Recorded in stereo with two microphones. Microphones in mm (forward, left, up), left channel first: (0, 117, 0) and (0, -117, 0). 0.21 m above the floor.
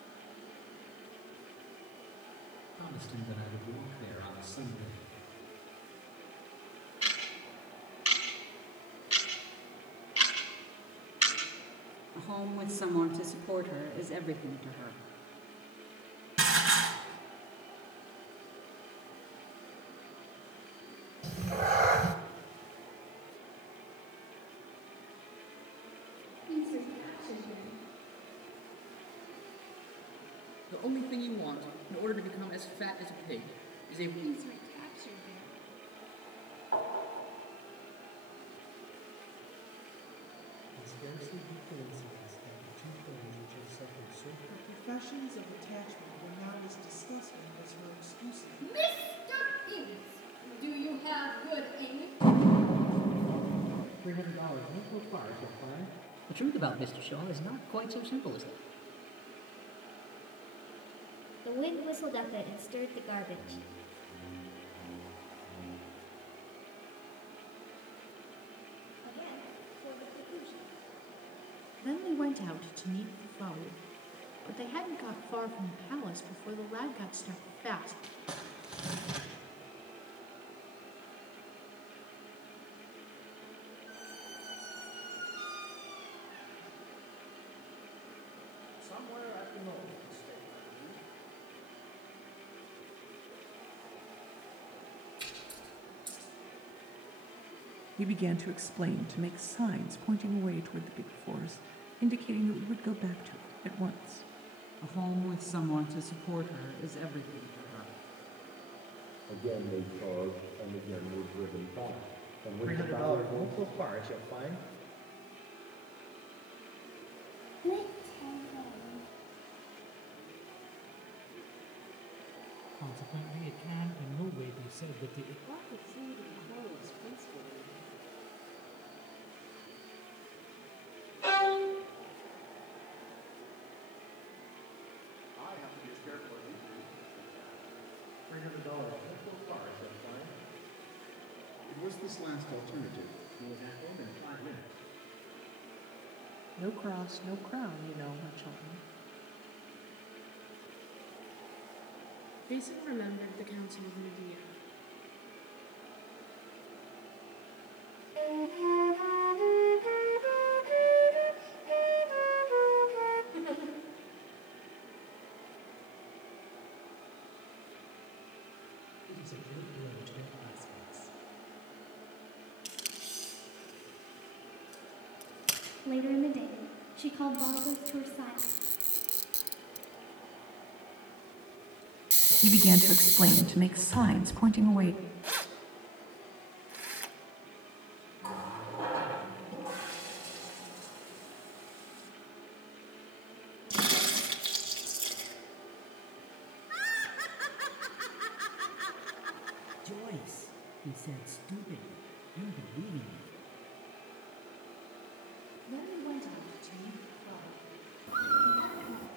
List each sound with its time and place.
2.8 s a man speaking: 50° left (ahead or behind), 6.5 m
7.0 s ticking: 80° left, 4 m
12.2 s a woman speaking: 25° right (ahead or behind), 2.5 m
16.4 s dishes clattering: 60° right (ahead or behind), 1.6 m
21.2 s a cat meowing: 30° right (ahead or behind), 1.6 m
26.5 s a woman speaking: 65° left (ahead or behind), 4.5 m
30.7 s a man speaking: 50° left (ahead or behind), 2.5 m
34.2 s a woman speaking: 35° right (ahead or behind), 3.5 m
36.7 s tapping: 75° left (ahead or behind), 4.5 m
40.7 s a man speaking: 30° left (ahead or behind), 4 m
44.5 s a woman speaking: 45° left (ahead or behind), 5.5 m
48.6 s a shout: 15° left (ahead or behind), 4.5 m
52.2 s a door slam: 20° left (ahead or behind), 1.5 m
54.0 s a man speaking: 30° left (ahead or behind), 2 m
56.3 s a man speaking: 20° left (ahead or behind), 1.9 m
61.5 s a woman speaking: 25° left (ahead or behind), 2.5 m
63.4 s a whoosh: 20° right (ahead or behind), 1.0 m
69.0 s a woman speaking: 50° left (ahead or behind), 7.5 m
71.8 s a woman speaking: 5° left (ahead or behind), 2.5 m
78.0 s crumpling: 5° right (ahead or behind), 3 m
83.9 s a squeak: 30° left (ahead or behind), 8.5 m
88.8 s a man speaking: centre (ahead or behind), 9 m
95.2 s a splash: 20° right (ahead or behind), 6 m
98.0 s a woman speaking: 30° right (ahead or behind), 1.1 m
104.8 s a woman speaking: centre (ahead or behind), 2.5 m
109.3 s a man speaking: 5° left (ahead or behind), 5.5 m
112.7 s a man speaking: centre (ahead or behind), 4 m
117.6 s a child speaking: 25° left (ahead or behind), 0.8 m
122.8 s a man speaking: 25° left (ahead or behind), 1.3 m
125.5 s a woman speaking: 15° right (ahead or behind), 4.5 m
131.2 s a violin: 10° left (ahead or behind), 1.5 m
135.4 s a man speaking: centre (ahead or behind), 10 m
138.3 s a man speaking: 40° left (ahead or behind), 10 m
141.7 s a man speaking: 60° left (ahead or behind), 3.5 m
143.4 s a man speaking: 45° left (ahead or behind), 3 m
146.6 s a woman speaking: 15° right (ahead or behind), 1.5 m
152.5 s a woman speaking: 45° left (ahead or behind), 3 m
158.2 s a flute: 35° right (ahead or behind), 0.6 m
163.3 s a giggle: 20° right (ahead or behind), 7.5 m
169.1 s a woman speaking: 65° left (ahead or behind), 4 m
172.7 s tape being pulled: centre (ahead or behind), 3 m
175.8 s a woman speaking: 30° right (ahead or behind), 4.5 m
177.3 s a camera shutter: 45° right (ahead or behind), 0.8 m
182.4 s a woman speaking: 5° right (ahead or behind), 1.9 m
183.9 s a cupboard door: 25° right (ahead or behind), 1.9 m
185.2 s keys jangling: 5° right (ahead or behind), 0.9 m
188.2 s a running tap: 15° right (ahead or behind), 4.5 m
193.7 s a crack: 20° right (ahead or behind), 2 m
196.7 s laughter: 60° left (ahead or behind), 2.5 m
199.8 s a man speaking: 40° right (ahead or behind), 3.5 m
205.7 s a woman speaking: 40° left (ahead or behind), 8 m
208.1 s a bird: 55° left (ahead or behind), 1.1 m